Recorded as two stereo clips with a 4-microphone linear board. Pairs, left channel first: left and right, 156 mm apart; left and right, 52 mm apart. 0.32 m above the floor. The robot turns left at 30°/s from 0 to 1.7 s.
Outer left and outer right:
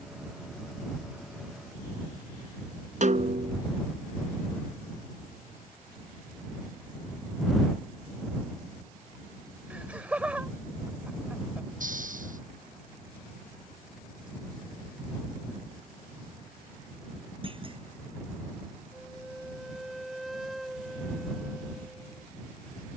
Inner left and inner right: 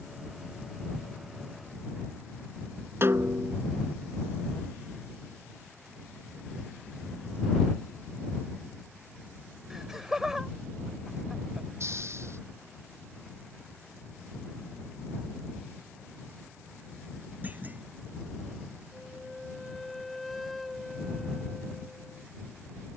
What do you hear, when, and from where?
3.0 s a snare drum: 55° right (ahead or behind)
9.7 s laughter: 10° right (ahead or behind)
11.8 s a hiss: 60° right (ahead or behind)
17.4 s a clunk: 35° right (ahead or behind)
18.9 s a flute: centre (ahead or behind)